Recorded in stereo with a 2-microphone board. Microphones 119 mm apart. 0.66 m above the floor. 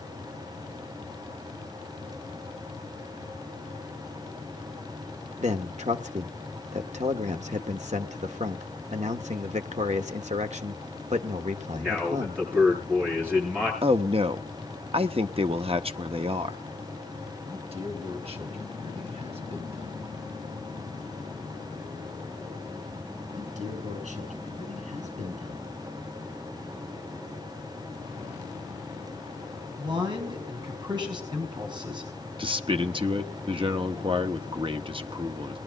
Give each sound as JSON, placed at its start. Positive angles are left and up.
{"t": 5.4, "sound": "a man speaking", "side_deg": -65, "distance_m": 1.4}
{"t": 11.8, "sound": "a man speaking", "side_deg": -15, "distance_m": 8.0}
{"t": 13.8, "sound": "a man speaking", "side_deg": -50, "distance_m": 0.9}
{"t": 17.4, "sound": "a man speaking", "side_deg": -50, "distance_m": 5.0}
{"t": 23.3, "sound": "a man speaking", "side_deg": -80, "distance_m": 8.5}
{"t": 29.8, "sound": "a man speaking", "side_deg": -35, "distance_m": 5.0}
{"t": 32.4, "sound": "a man speaking", "side_deg": -45, "distance_m": 1.3}